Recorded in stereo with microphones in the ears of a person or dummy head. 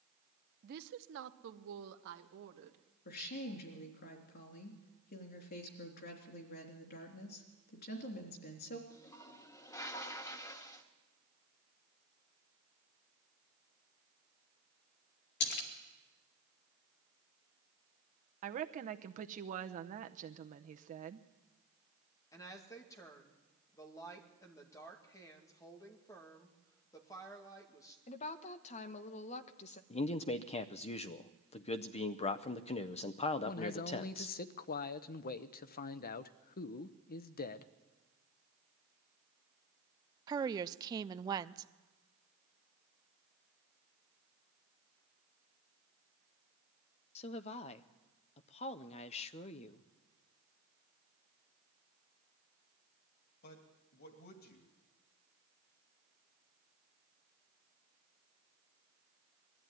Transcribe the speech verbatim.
This is not the wool I ordered. For shame, Julie, cried Polly, feeling her face grow dreadfully red in the darkness. The gentleman's been so... I reckon I can put you wise on that, gentleman, he said. And as they turned, the light and the dark hands holding firm, the firelight was... And about that time, a little luck descended. The Indians made camp as usual, the goods being brought from the canoes and piled up One near the tents. One has only to sit quiet and wait to find out who is dead. Couriers came and went. So have I. Appalling, I assure you. But what would you?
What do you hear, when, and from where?
0.6 s a woman speaking: 45° right (ahead or behind), 0.8 m; by 2.8 s 70° right (ahead or behind), 1.9 m
3.0 s a woman speaking: 60° left (ahead or behind), 3.5 m
8.9 s a toilet flushing: 15° left (ahead or behind), 1.4 m
15.4 s a splash: 60° left (ahead or behind), 2 m
18.4 s a woman speaking: 50° right (ahead or behind), 0.7 m
22.3 s a woman speaking: 15° left (ahead or behind), 2.5 m
28.1 s a woman speaking: 40° left (ahead or behind), 1.1 m
29.9 s a man speaking: 35° left (ahead or behind), 0.6 m
33.4 s a man speaking: 50° left (ahead or behind), 0.8 m
40.3 s a woman speaking: 15° right (ahead or behind), 0.6 m
47.1 s a woman speaking: 35° left (ahead or behind), 0.8 m
53.4 s a man speaking: 55° left (ahead or behind), 2.5 m